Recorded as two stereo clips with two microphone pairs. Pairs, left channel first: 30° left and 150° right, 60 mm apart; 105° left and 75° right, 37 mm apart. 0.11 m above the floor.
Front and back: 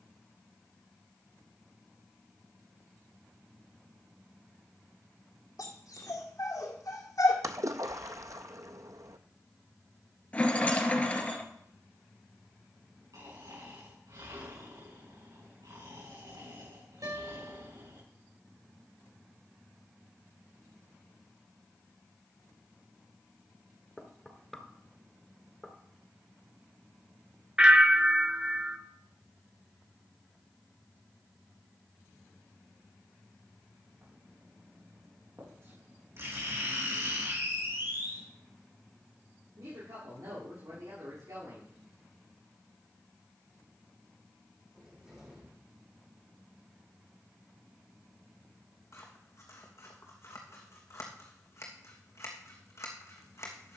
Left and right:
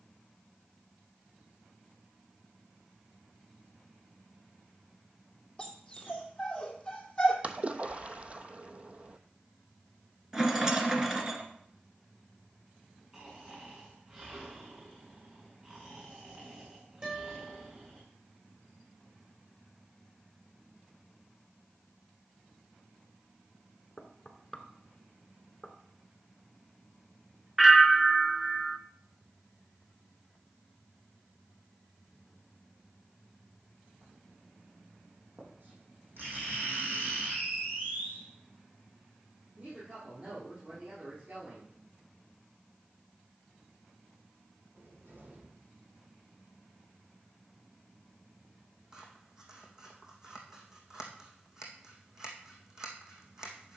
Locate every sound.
5.6 s a dog barking: 30° left, 1.9 m
7.4 s a splash: 130° right, 0.9 m
10.3 s a rattle: 15° right, 1.6 m
13.1 s snoring: 145° right, 6.5 m
17.0 s a guitar: 135° right, 6 m
24.0 s knocking: 105° left, 1.2 m
27.6 s a bell: 150° right, 0.6 m
34.0 s writing: 105° right, 5 m
39.6 s a woman speaking: 125° right, 5.5 m
44.8 s a cupboard door: 70° right, 4.5 m
48.9 s scissors: 5° right, 3 m